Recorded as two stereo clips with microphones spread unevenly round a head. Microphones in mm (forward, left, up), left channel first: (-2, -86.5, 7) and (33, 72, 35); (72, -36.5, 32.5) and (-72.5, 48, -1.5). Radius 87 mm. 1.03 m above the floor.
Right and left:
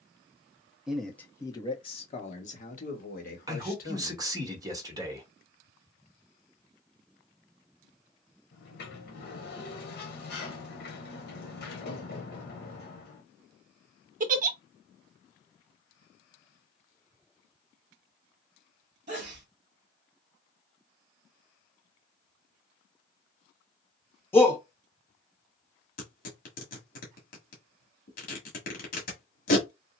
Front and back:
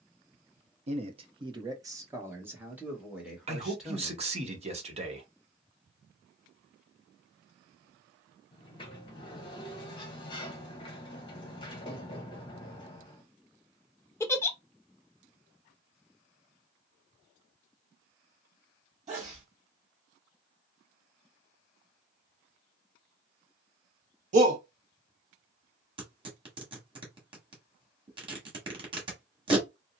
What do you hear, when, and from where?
0.9 s a man speaking: 170° left, 0.7 m; by 4.3 s 125° right, 2 m
3.5 s a man speaking: 150° left, 1.1 m
8.5 s a sliding door: 95° right, 1.0 m
14.2 s a giggle: 40° left, 0.5 m
19.1 s a sneeze: 115° left, 1.3 m
24.3 s a shout: 175° right, 1.2 m
26.0 s tearing paper: 145° right, 1.4 m